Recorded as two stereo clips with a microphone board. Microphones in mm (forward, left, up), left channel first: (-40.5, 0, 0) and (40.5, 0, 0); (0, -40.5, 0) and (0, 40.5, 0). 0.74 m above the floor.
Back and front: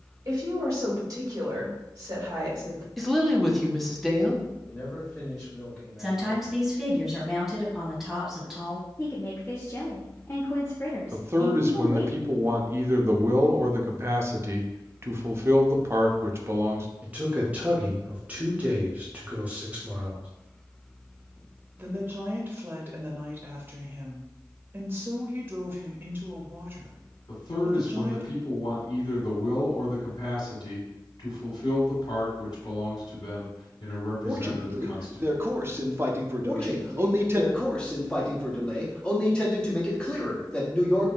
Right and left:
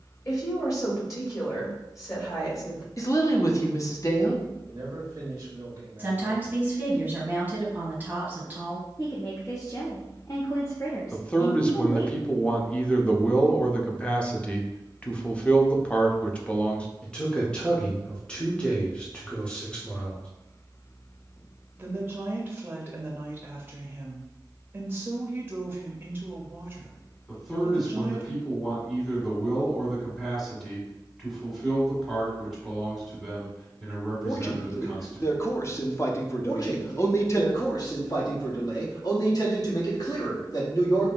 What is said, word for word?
"If you are so particular," said Hyacinth. "Is Lily with you, Missus Dale?" "You never finish milking that Sometimes cow. These figures are mounted upon the tops of tall... He could make fish jelly and quince fritters. The third is when the people want either the will or the capacity to fulfill the part which belongs... It took a tugging of two days to go six miles. Then the giant fled in the night after him, and so he drove him into a water. The third is when the people want either the will or the capacity to fulfill the part which belongs to them in a representative constitution. Their course in fighting for delay only tended their course in fighting for delay only tended to make it clearer that New York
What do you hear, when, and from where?
0.2 s a woman speaking: 45° right, 1.9 m
3.0 s a woman speaking: 90° right, 0.7 m
4.7 s a man speaking: 130° left, 1.1 m
6.0 s a woman speaking: 80° left, 1.1 m
9.0 s a woman speaking: 125° right, 0.7 m
11.1 s a man speaking: 20° right, 0.6 m
17.0 s a man speaking: 30° right, 0.7 m
21.8 s a woman speaking: 45° left, 0.5 m
27.3 s a man speaking: 175° right, 1.9 m
34.2 s a man speaking: 45° right, 0.6 m
36.4 s a man speaking: 105° right, 1.2 m